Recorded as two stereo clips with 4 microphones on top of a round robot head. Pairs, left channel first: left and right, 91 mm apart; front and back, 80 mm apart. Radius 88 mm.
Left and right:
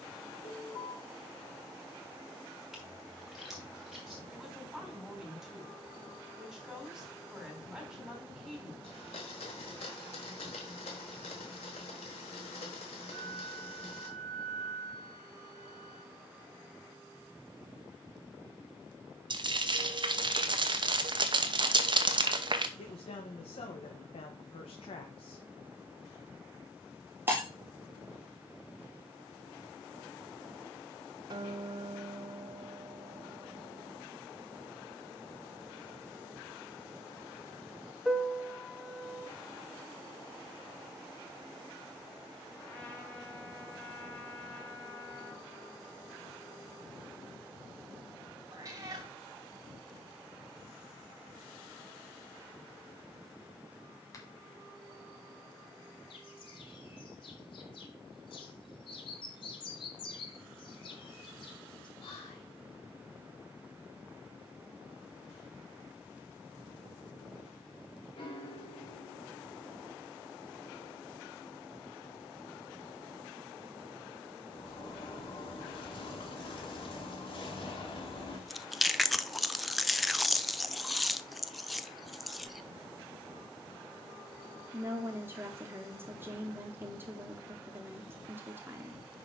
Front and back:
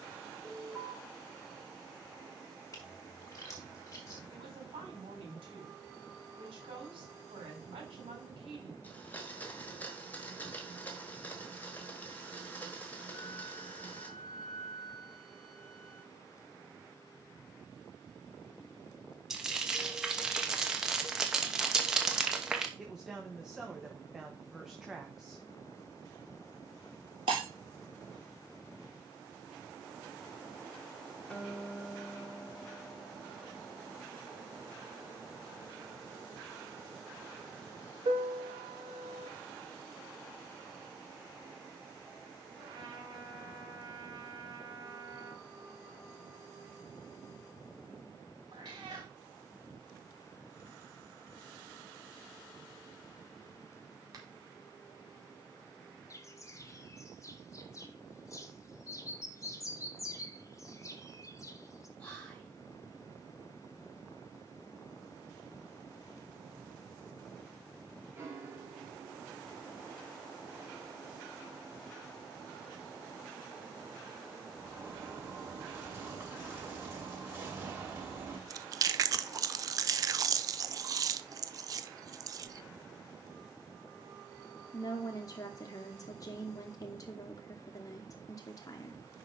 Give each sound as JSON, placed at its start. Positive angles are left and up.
{"t": 0.4, "sound": "an alarm", "azimuth_deg": 115, "distance_m": 4.5}
{"t": 2.7, "sound": "a splash", "azimuth_deg": 0, "distance_m": 0.9}
{"t": 4.3, "sound": "a woman speaking", "azimuth_deg": -175, "distance_m": 4.0}
{"t": 8.8, "sound": "a blender", "azimuth_deg": 60, "distance_m": 1.3}
{"t": 13.1, "sound": "a flute", "azimuth_deg": 90, "distance_m": 1.7}
{"t": 19.3, "sound": "frying", "azimuth_deg": -100, "distance_m": 0.9}
{"t": 22.8, "sound": "a man speaking", "azimuth_deg": 95, "distance_m": 1.2}
{"t": 27.3, "sound": "breaking glass", "azimuth_deg": -150, "distance_m": 1.9}
{"t": 31.3, "sound": "a guitar", "azimuth_deg": -75, "distance_m": 0.9}
{"t": 38.0, "sound": "a piano", "azimuth_deg": -170, "distance_m": 0.8}
{"t": 42.5, "sound": "a trumpet", "azimuth_deg": 165, "distance_m": 3.0}
{"t": 48.5, "sound": "a cat meowing", "azimuth_deg": -125, "distance_m": 1.0}
{"t": 54.1, "sound": "a finger snap", "azimuth_deg": 140, "distance_m": 2.5}
{"t": 56.1, "sound": "a bird", "azimuth_deg": 45, "distance_m": 0.7}
{"t": 62.0, "sound": "whispering", "azimuth_deg": 75, "distance_m": 3.5}
{"t": 68.2, "sound": "a piano", "azimuth_deg": 115, "distance_m": 2.0}
{"t": 74.6, "sound": "a zipper", "azimuth_deg": 115, "distance_m": 4.5}
{"t": 78.5, "sound": "chewing", "azimuth_deg": 180, "distance_m": 0.6}
{"t": 84.7, "sound": "a woman speaking", "azimuth_deg": -30, "distance_m": 0.8}